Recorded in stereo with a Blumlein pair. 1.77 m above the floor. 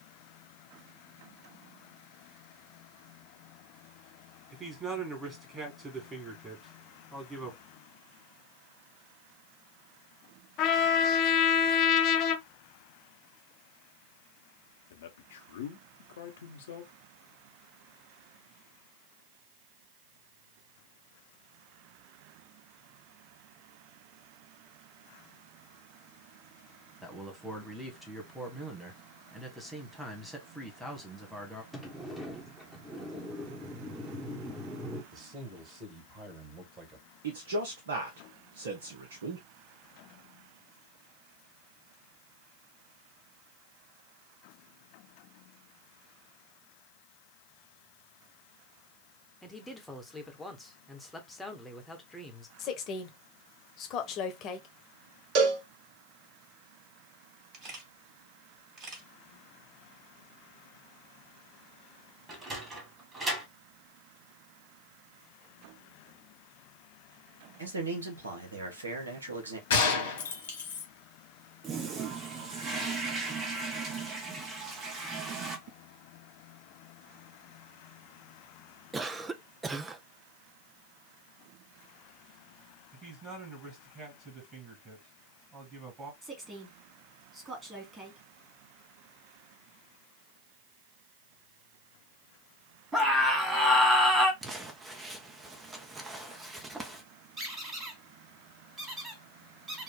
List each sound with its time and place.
4.5 s a man speaking: 15° right, 2 m
10.6 s a trumpet: 35° left, 0.8 m
14.9 s a man speaking: 60° left, 1.0 m
27.0 s a man speaking: straight ahead, 1.7 m
31.7 s a sliding door: straight ahead, 1.3 m
35.1 s a man speaking: 30° right, 2 m
37.2 s a man speaking: 60° right, 1.2 m
49.4 s a man speaking: 5° left, 1.3 m
52.6 s a woman speaking: 35° left, 1.3 m
55.4 s a cowbell: 40° right, 1.2 m
57.5 s a camera shutter: 30° right, 2 m
62.3 s a sliding door: 20° right, 2 m
67.6 s a man speaking: 70° right, 1.6 m
69.7 s a gunshot: 60° left, 1.5 m
71.6 s a toilet flushing: 25° right, 1.2 m
75.7 s a whoosh: 35° right, 1.3 m
78.9 s a cough: 15° right, 0.7 m
82.9 s a man speaking: 20° right, 2.5 m
86.2 s a woman speaking: 15° right, 2 m
92.9 s a scream: 15° right, 2 m
94.4 s crumpling: 10° right, 0.9 m
97.4 s a squeak: 20° right, 2.5 m